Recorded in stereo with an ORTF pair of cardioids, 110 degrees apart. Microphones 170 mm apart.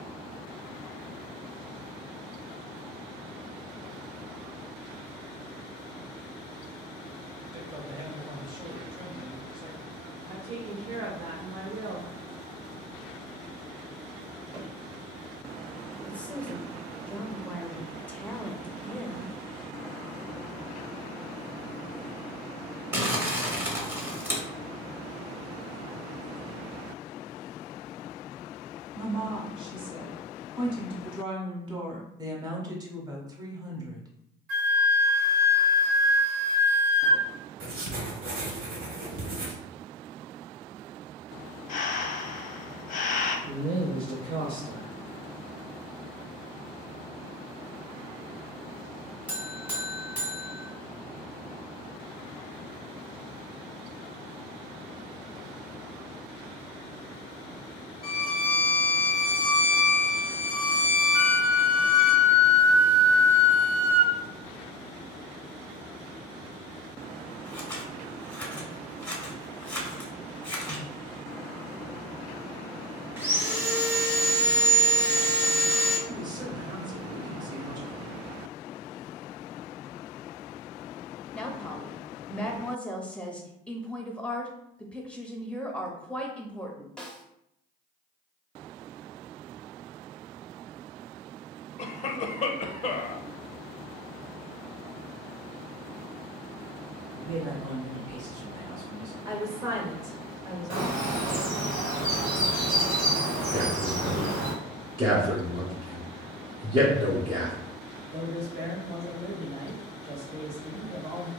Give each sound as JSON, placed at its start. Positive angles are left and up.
{"t": 7.5, "sound": "a man speaking", "azimuth_deg": -30, "distance_m": 1.0}
{"t": 10.3, "sound": "a woman speaking", "azimuth_deg": -60, "distance_m": 0.6}
{"t": 14.5, "sound": "a snare drum", "azimuth_deg": -70, "distance_m": 1.1}
{"t": 16.0, "sound": "a woman speaking", "azimuth_deg": 5, "distance_m": 0.5}
{"t": 22.9, "sound": "crumpling", "azimuth_deg": -15, "distance_m": 0.6}
{"t": 28.9, "sound": "a woman speaking", "azimuth_deg": -30, "distance_m": 1.0}
{"t": 32.2, "sound": "a woman speaking", "azimuth_deg": -25, "distance_m": 0.9}
{"t": 34.5, "sound": "a flute", "azimuth_deg": -70, "distance_m": 1.2}
{"t": 37.6, "sound": "writing", "azimuth_deg": -55, "distance_m": 0.9}
{"t": 41.7, "sound": "breathing", "azimuth_deg": 50, "distance_m": 0.6}
{"t": 43.5, "sound": "a man speaking", "azimuth_deg": -55, "distance_m": 0.6}
{"t": 49.3, "sound": "a buzzer", "azimuth_deg": -10, "distance_m": 1.0}
{"t": 58.0, "sound": "a violin", "azimuth_deg": 35, "distance_m": 0.5}
{"t": 61.1, "sound": "a flute", "azimuth_deg": -55, "distance_m": 0.8}
{"t": 67.5, "sound": "scissors", "azimuth_deg": 10, "distance_m": 0.8}
{"t": 73.2, "sound": "sawing", "azimuth_deg": -15, "distance_m": 0.6}
{"t": 76.1, "sound": "a man speaking", "azimuth_deg": -25, "distance_m": 0.8}
{"t": 81.3, "sound": "a woman speaking", "azimuth_deg": 5, "distance_m": 0.7}
{"t": 87.0, "sound": "a snare drum", "azimuth_deg": 5, "distance_m": 0.7}
{"t": 91.8, "sound": "a cough", "azimuth_deg": 40, "distance_m": 0.5}
{"t": 97.1, "sound": "a man speaking", "azimuth_deg": -55, "distance_m": 0.7}
{"t": 99.2, "sound": "a woman speaking", "azimuth_deg": -20, "distance_m": 0.9}
{"t": 100.7, "sound": "a bird", "azimuth_deg": -60, "distance_m": 1.1}
{"t": 103.5, "sound": "a man speaking", "azimuth_deg": -25, "distance_m": 0.7}
{"t": 108.1, "sound": "a man speaking", "azimuth_deg": -70, "distance_m": 1.1}